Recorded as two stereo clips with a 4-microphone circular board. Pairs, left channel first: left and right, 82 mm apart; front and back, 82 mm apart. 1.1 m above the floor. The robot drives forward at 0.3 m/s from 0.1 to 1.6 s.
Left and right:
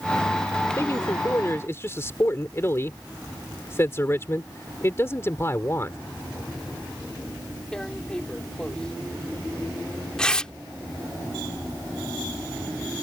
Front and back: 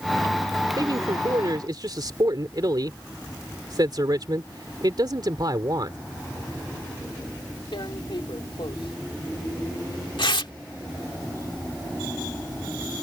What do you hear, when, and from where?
0.8 s a man speaking: 145° left
7.7 s tearing paper: 10° left